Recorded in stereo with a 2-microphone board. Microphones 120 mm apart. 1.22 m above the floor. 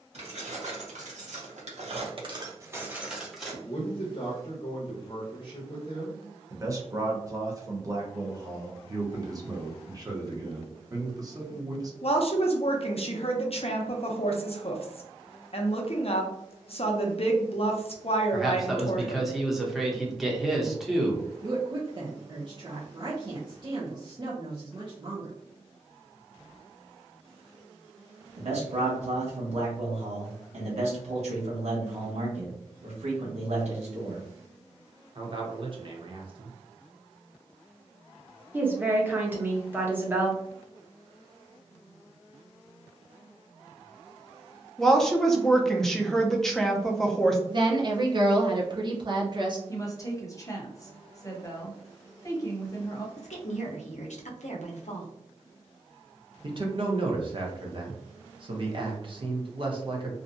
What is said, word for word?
Wouldn't the doctor go into partnership with him? Best broadcloth from Blackwell Hall. He opened his mouth and shut it again, and with a sudden wince. While she was working, she heard the tramp of a horse's hoofs, and looking up, saw the big, bluff squire Perhaps that was because her. He was afraid he'd get his, too. Do it quick then, urged Trot, for I can't stand those snub-noses much longer. The best broadcloth from Blackwell Hall and the best poultry from Leadenhall Market were frequently left at his door. How about religion, Amory asked him. He is very kind to me, thought Isabel. While she was working, she heard the tramp of a horse. Then every girl had a pretty plaid dress. He must take his chance, said Belle, thinking within her own. Let's get nearer, he urged, up there by the fall. He took no notice after that, so the act seemed less like a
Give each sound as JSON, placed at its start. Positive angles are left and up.
{"t": 0.1, "sound": "keys jangling", "side_deg": -70, "distance_m": 1.4}
{"t": 3.6, "sound": "a man speaking", "side_deg": 40, "distance_m": 0.7}
{"t": 6.5, "sound": "a man speaking", "side_deg": -30, "distance_m": 0.8}
{"t": 8.9, "sound": "a man speaking", "side_deg": -30, "distance_m": 0.9}
{"t": 12.0, "sound": "a woman speaking", "side_deg": 55, "distance_m": 0.6}
{"t": 18.3, "sound": "a man speaking", "side_deg": 0, "distance_m": 0.7}
{"t": 21.4, "sound": "a woman speaking", "side_deg": -40, "distance_m": 0.6}
{"t": 28.4, "sound": "a man speaking", "side_deg": -65, "distance_m": 1.3}
{"t": 35.1, "sound": "a man speaking", "side_deg": -45, "distance_m": 0.8}
{"t": 38.5, "sound": "a woman speaking", "side_deg": -15, "distance_m": 0.7}
{"t": 44.8, "sound": "a woman speaking", "side_deg": 5, "distance_m": 0.5}
{"t": 47.5, "sound": "a woman speaking", "side_deg": -40, "distance_m": 0.7}
{"t": 49.7, "sound": "a woman speaking", "side_deg": 30, "distance_m": 0.8}
{"t": 53.2, "sound": "a woman speaking", "side_deg": 75, "distance_m": 0.6}
{"t": 56.4, "sound": "a man speaking", "side_deg": -45, "distance_m": 0.7}